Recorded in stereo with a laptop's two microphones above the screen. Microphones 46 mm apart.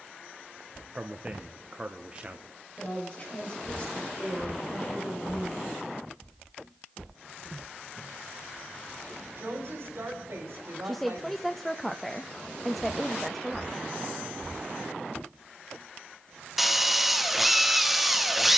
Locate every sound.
1.0 s a man speaking: 25° right (ahead or behind), 0.8 m
2.8 s a woman speaking: 35° left (ahead or behind), 4 m
9.4 s a woman speaking: 70° right (ahead or behind), 4 m
10.8 s a woman speaking: 5° left (ahead or behind), 0.7 m
16.6 s a drill: 5° right (ahead or behind), 0.8 m